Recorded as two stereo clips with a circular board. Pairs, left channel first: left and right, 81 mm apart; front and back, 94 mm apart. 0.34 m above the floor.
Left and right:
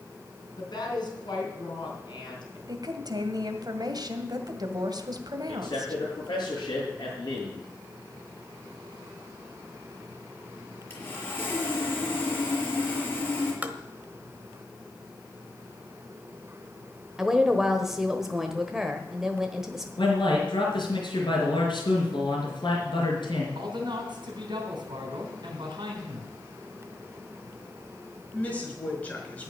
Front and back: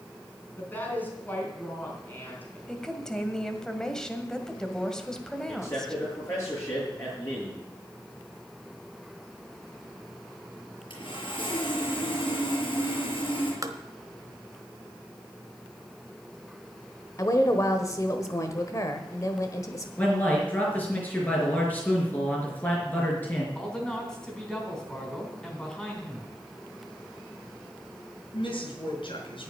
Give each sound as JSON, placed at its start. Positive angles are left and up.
{"t": 0.6, "sound": "a woman speaking", "azimuth_deg": 70, "distance_m": 4.0}
{"t": 2.7, "sound": "a woman speaking", "azimuth_deg": -80, "distance_m": 1.7}
{"t": 5.5, "sound": "a man speaking", "azimuth_deg": 60, "distance_m": 7.5}
{"t": 10.9, "sound": "sawing", "azimuth_deg": 30, "distance_m": 5.5}
{"t": 13.6, "sound": "tapping", "azimuth_deg": -155, "distance_m": 1.1}
{"t": 17.2, "sound": "a woman speaking", "azimuth_deg": -10, "distance_m": 1.2}
{"t": 20.0, "sound": "a man speaking", "azimuth_deg": 70, "distance_m": 4.5}
{"t": 23.6, "sound": "a man speaking", "azimuth_deg": -80, "distance_m": 3.5}
{"t": 28.3, "sound": "a woman speaking", "azimuth_deg": 20, "distance_m": 5.0}